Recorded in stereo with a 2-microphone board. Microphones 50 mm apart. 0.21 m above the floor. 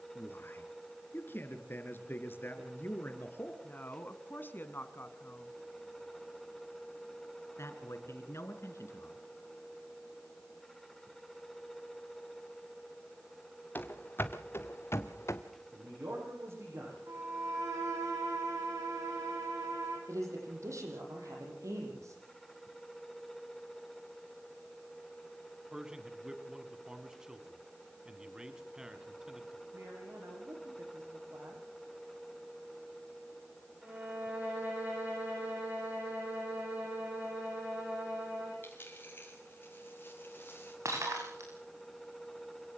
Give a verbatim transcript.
Why? You can't have been as big as that when you were in the hole. No, of course he had not got home. That boy paid no attention to him. The New Yorker was begun. It is the condition of our having aims. Pershing had whipped one of the farmer's children, and the enraged parent intended to... Mariana, what did this look like?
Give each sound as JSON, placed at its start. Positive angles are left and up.
{"t": 0.1, "sound": "a man speaking", "side_deg": 40, "distance_m": 3.0}
{"t": 3.6, "sound": "a woman speaking", "side_deg": 40, "distance_m": 2.0}
{"t": 7.6, "sound": "a man speaking", "side_deg": 60, "distance_m": 3.0}
{"t": 13.8, "sound": "running footsteps", "side_deg": 35, "distance_m": 2.0}
{"t": 15.7, "sound": "a man speaking", "side_deg": -60, "distance_m": 9.5}
{"t": 17.1, "sound": "a violin", "side_deg": -75, "distance_m": 6.5}
{"t": 20.1, "sound": "a man speaking", "side_deg": -80, "distance_m": 8.5}
{"t": 25.7, "sound": "a man speaking", "side_deg": -15, "distance_m": 2.0}
{"t": 29.7, "sound": "a woman speaking", "side_deg": -65, "distance_m": 9.5}
{"t": 33.8, "sound": "a violin", "side_deg": -35, "distance_m": 9.5}
{"t": 38.6, "sound": "a dropped coin", "side_deg": 40, "distance_m": 6.5}
{"t": 40.9, "sound": "breaking glass", "side_deg": -80, "distance_m": 8.5}